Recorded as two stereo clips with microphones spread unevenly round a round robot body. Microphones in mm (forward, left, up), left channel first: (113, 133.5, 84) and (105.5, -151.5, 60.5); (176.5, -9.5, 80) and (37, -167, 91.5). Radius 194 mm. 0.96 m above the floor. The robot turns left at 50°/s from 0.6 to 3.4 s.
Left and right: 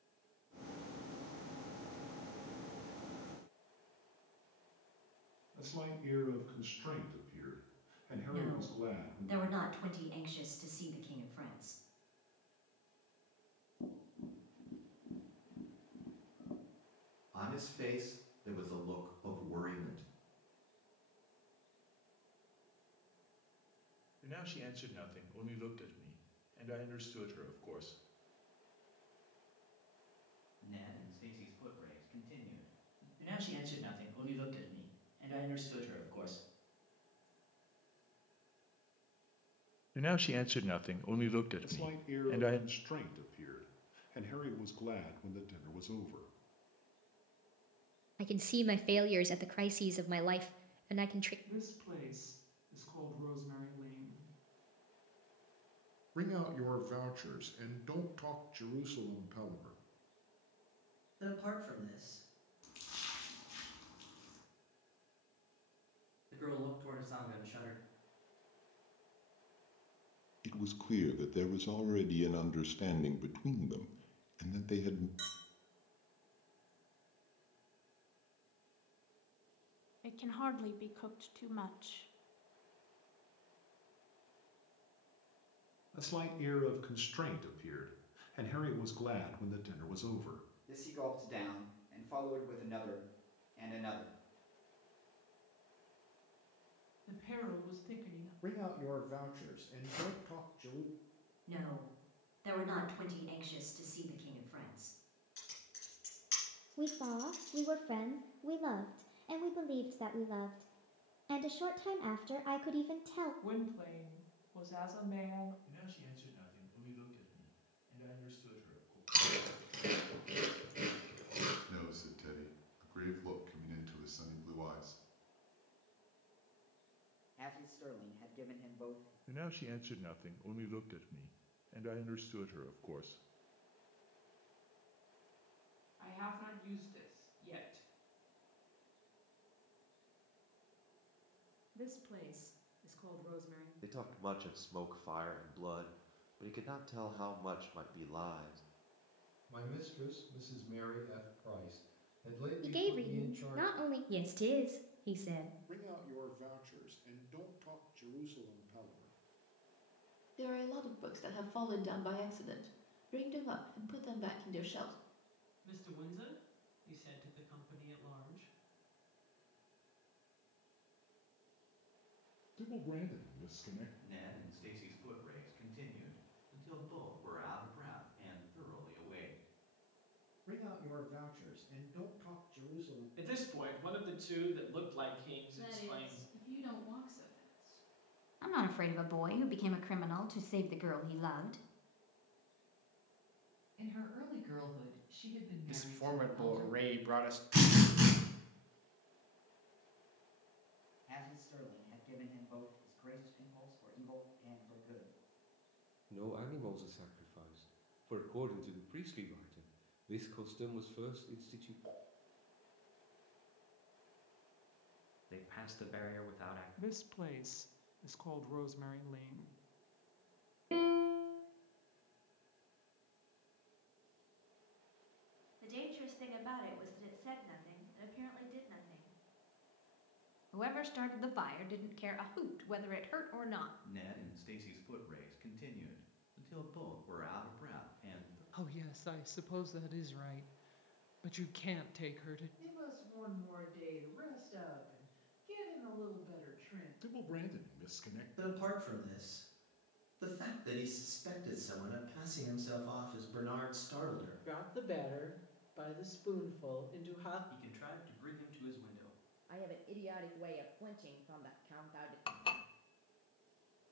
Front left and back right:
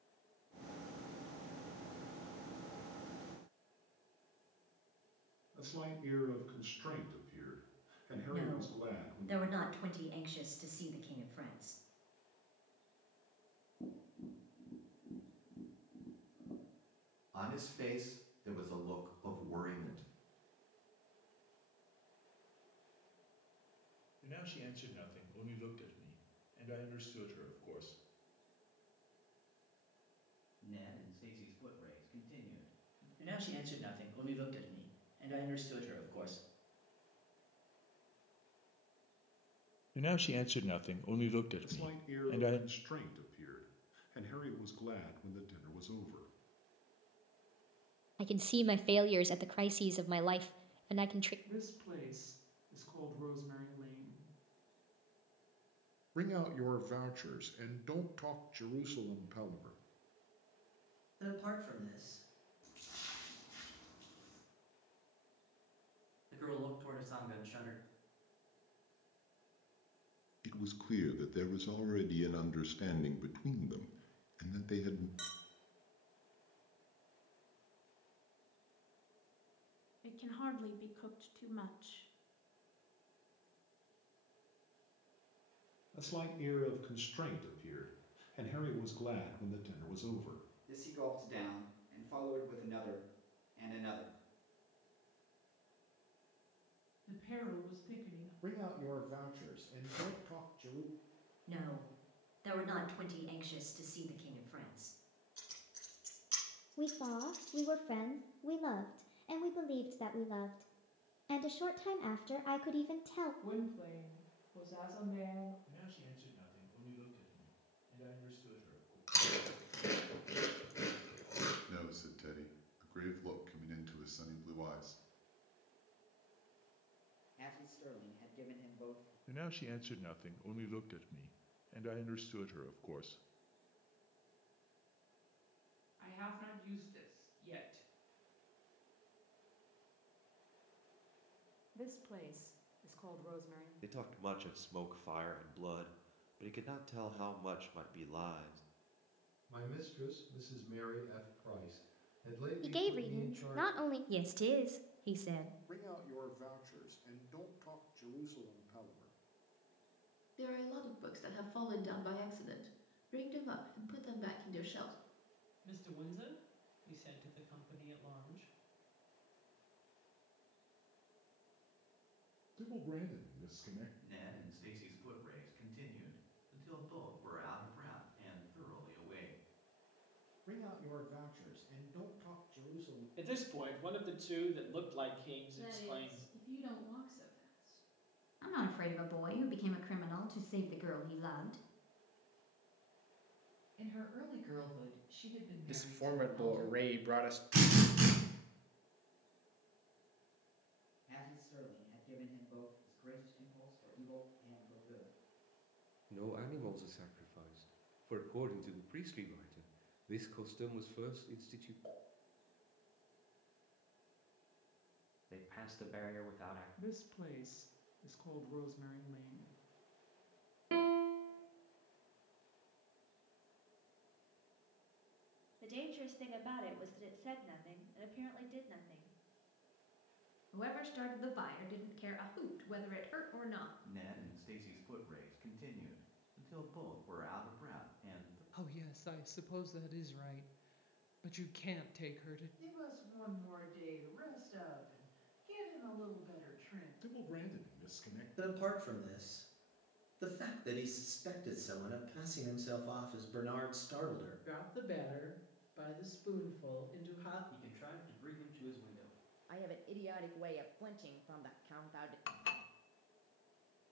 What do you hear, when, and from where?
5.5 s a man speaking: 115° right, 2.5 m
8.3 s a woman speaking: 100° right, 2.5 m
13.8 s tapping: 120° left, 0.8 m
17.3 s a man speaking: 140° right, 3.5 m
24.2 s a man speaking: straight ahead, 2.5 m
30.6 s a man speaking: 110° left, 1.5 m
33.2 s a man speaking: 105° right, 3 m
40.0 s a man speaking: straight ahead, 0.6 m
41.6 s a man speaking: 25° left, 1.0 m
48.2 s a woman speaking: 75° right, 0.5 m
51.5 s a woman speaking: 130° right, 2 m
56.1 s a man speaking: 115° right, 0.9 m
61.2 s a man speaking: 140° right, 3 m
62.6 s a splash: 135° left, 0.7 m
66.3 s a man speaking: 150° right, 2.5 m
70.4 s a man speaking: 20° left, 0.9 m
75.2 s a clink: 45° right, 2 m
80.0 s a woman speaking: 60° left, 0.7 m
85.9 s a man speaking: 85° left, 1.1 m
90.7 s a man speaking: straight behind, 1.8 m
97.1 s a woman speaking: 85° left, 2 m
98.4 s a man speaking: 170° left, 1.0 m
99.8 s a whoosh: 30° left, 1.8 m
101.5 s a woman speaking: 125° right, 2 m
105.4 s typing on a keyboard: 150° left, 2.5 m
106.8 s a woman speaking: 20° right, 0.8 m
113.4 s a woman speaking: 120° left, 1.2 m
115.7 s a man speaking: 125° left, 3 m
119.1 s chewing: 30° right, 2.5 m
121.7 s a man speaking: 110° right, 1.9 m
127.4 s a man speaking: 5° left, 1.9 m
129.3 s a man speaking: 25° right, 0.6 m
136.0 s a woman speaking: 170° right, 2.5 m
141.8 s a woman speaking: 50° right, 1.8 m
143.8 s a man speaking: 135° right, 0.9 m
149.5 s a man speaking: 155° right, 4.5 m
152.6 s a woman speaking: 40° right, 1.1 m
154.1 s a woman speaking: 140° right, 0.7 m
155.7 s a man speaking: 25° right, 1.8 m
160.4 s a woman speaking: 20° left, 2.0 m
165.6 s a woman speaking: 80° right, 4 m
172.6 s a man speaking: 160° left, 0.7 m
174.0 s a man speaking: 160° right, 3 m
180.5 s a man speaking: 130° right, 1.4 m
183.2 s a man speaking: 70° right, 2.5 m
185.6 s a woman speaking: 130° left, 1.5 m
188.4 s a woman speaking: 65° left, 0.9 m
193.8 s a woman speaking: 125° right, 1.6 m
195.7 s a man speaking: 90° right, 1.1 m
197.5 s a drill: 140° right, 4 m
201.1 s a man speaking: 100° left, 3 m
206.1 s a man speaking: 135° right, 0.9 m
211.8 s a pop: 85° right, 4 m
215.3 s a man speaking: 135° left, 1.0 m
216.8 s a woman speaking: 85° left, 0.7 m
220.7 s a piano: 165° right, 0.5 m
225.6 s a woman speaking: 75° right, 2.5 m
230.5 s a woman speaking: 75° left, 1.0 m
233.8 s a man speaking: 150° left, 1.1 m
238.5 s a woman speaking: 45° left, 0.8 m
242.6 s a woman speaking: 160° right, 3.5 m
247.0 s a man speaking: 55° left, 1.2 m
248.4 s a man speaking: 85° right, 2.5 m
254.4 s a woman speaking: 20° left, 3 m
257.5 s a man speaking: 125° left, 2.5 m
259.5 s a woman speaking: 140° right, 0.5 m
262.3 s dishes clattering: 15° left, 0.5 m